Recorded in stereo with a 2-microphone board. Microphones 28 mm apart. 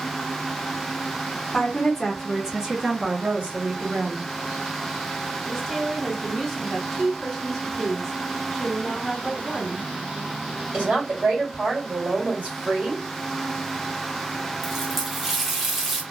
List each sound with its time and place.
1.5 s a woman speaking: 20° left (ahead or behind), 1.1 m; by 4.2 s 55° right (ahead or behind), 1.6 m
5.5 s a woman speaking: 5° right (ahead or behind), 1.4 m
10.7 s a woman speaking: 60° right (ahead or behind), 1.8 m
14.6 s a running tap: 10° right (ahead or behind), 0.7 m